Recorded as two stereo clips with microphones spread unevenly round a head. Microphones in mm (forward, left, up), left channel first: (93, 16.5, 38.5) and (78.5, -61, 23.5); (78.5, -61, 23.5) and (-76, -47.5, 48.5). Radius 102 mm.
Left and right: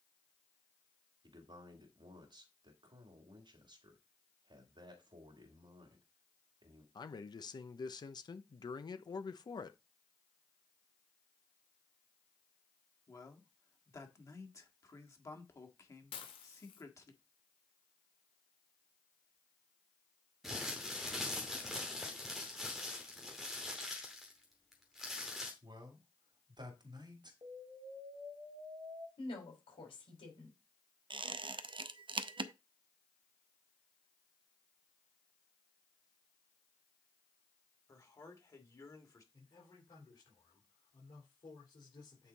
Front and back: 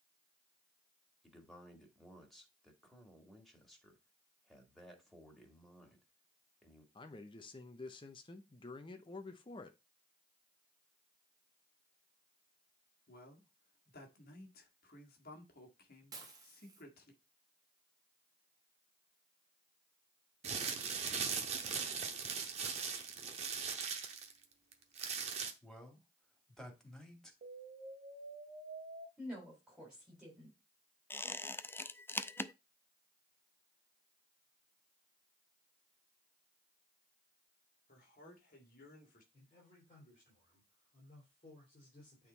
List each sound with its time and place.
1.2 s a man speaking: 95° right, 2 m
7.0 s a man speaking: 45° left, 0.7 m
13.1 s a man speaking: 30° left, 1.9 m
16.1 s dishes clattering: 105° left, 1.0 m
20.4 s crumpling: 160° left, 0.7 m
25.6 s a man speaking: 90° right, 2.5 m
27.4 s an explosion: 160° right, 2 m
29.2 s a woman speaking: 90° left, 3.5 m
31.1 s a squeak: 85° right, 0.5 m
37.9 s a man speaking: 30° left, 2.5 m
39.3 s a man speaking: 50° left, 4 m